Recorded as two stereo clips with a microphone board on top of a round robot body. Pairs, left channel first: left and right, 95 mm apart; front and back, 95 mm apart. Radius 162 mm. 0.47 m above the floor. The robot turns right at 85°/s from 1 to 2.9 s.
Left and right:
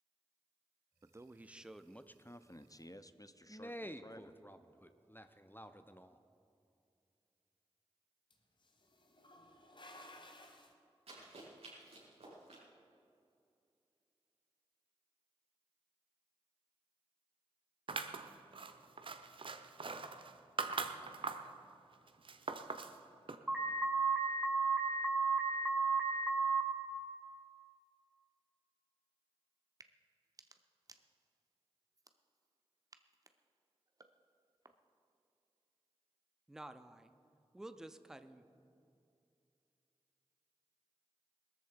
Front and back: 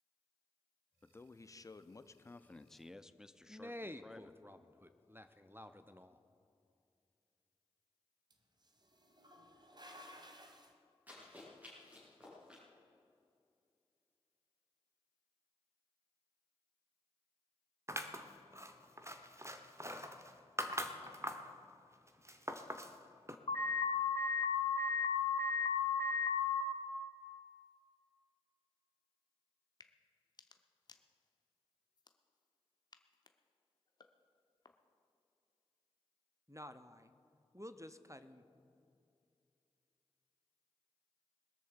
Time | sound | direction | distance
1.0 | a man speaking | 60° right | 0.8 m
3.5 | a man speaking | 135° left | 0.7 m
8.3 | a toilet flushing | 135° left | 1.0 m
11.1 | running footsteps | 105° right | 7 m
17.9 | scissors | 120° right | 0.8 m
23.5 | an alarm | 10° right | 3.5 m
29.8 | a crack | 40° right | 0.9 m
36.5 | a woman speaking | 170° right | 0.8 m